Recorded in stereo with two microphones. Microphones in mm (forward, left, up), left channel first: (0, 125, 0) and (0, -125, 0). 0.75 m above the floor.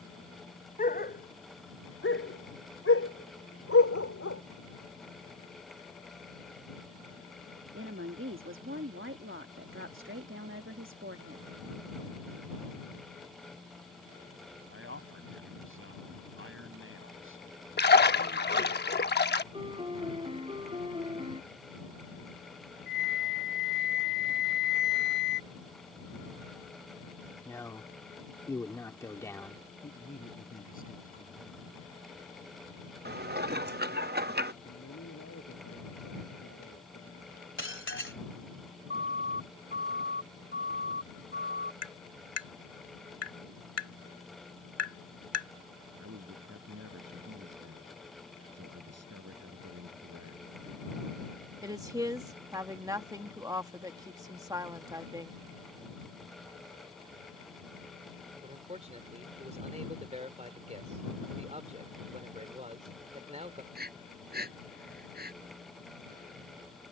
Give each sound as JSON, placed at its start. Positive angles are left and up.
{"t": 0.8, "sound": "a dog barking", "side_deg": 35}
{"t": 7.7, "sound": "a woman speaking", "side_deg": -55}
{"t": 14.7, "sound": "a man speaking", "side_deg": -55}
{"t": 17.8, "sound": "a splash", "side_deg": 40}
{"t": 19.5, "sound": "a piano", "side_deg": -20}
{"t": 22.9, "sound": "a flute", "side_deg": 45}
{"t": 27.4, "sound": "a man speaking", "side_deg": 10}
{"t": 29.8, "sound": "a man speaking", "side_deg": 35}
{"t": 33.0, "sound": "dishes clattering", "side_deg": -40}
{"t": 34.6, "sound": "a man speaking", "side_deg": 85}
{"t": 37.6, "sound": "dishes clattering", "side_deg": 50}
{"t": 38.9, "sound": "a siren", "side_deg": 45}
{"t": 41.8, "sound": "tapping", "side_deg": 75}
{"t": 46.0, "sound": "a man speaking", "side_deg": -80}
{"t": 51.6, "sound": "a woman speaking", "side_deg": -15}
{"t": 58.4, "sound": "a man speaking", "side_deg": -25}
{"t": 63.7, "sound": "breathing", "side_deg": -40}